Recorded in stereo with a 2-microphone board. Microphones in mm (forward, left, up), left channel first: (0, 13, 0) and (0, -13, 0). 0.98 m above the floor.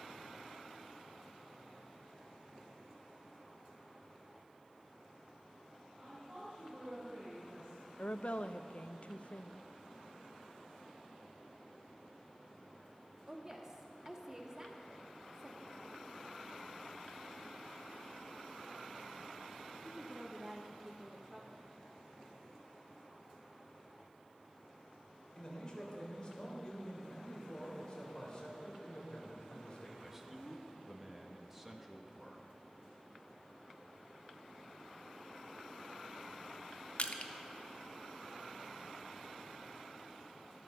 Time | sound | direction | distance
6.0 | a woman speaking | 35° right (ahead or behind) | 4.5 m
8.0 | a woman speaking | 55° left (ahead or behind) | 0.6 m
13.3 | a woman speaking | 25° right (ahead or behind) | 2 m
19.9 | a woman speaking | 30° right (ahead or behind) | 1.0 m
25.4 | a man speaking | 25° left (ahead or behind) | 3.5 m
30.0 | a man speaking | 10° right (ahead or behind) | 1.3 m
37.0 | crushing | 55° left (ahead or behind) | 0.8 m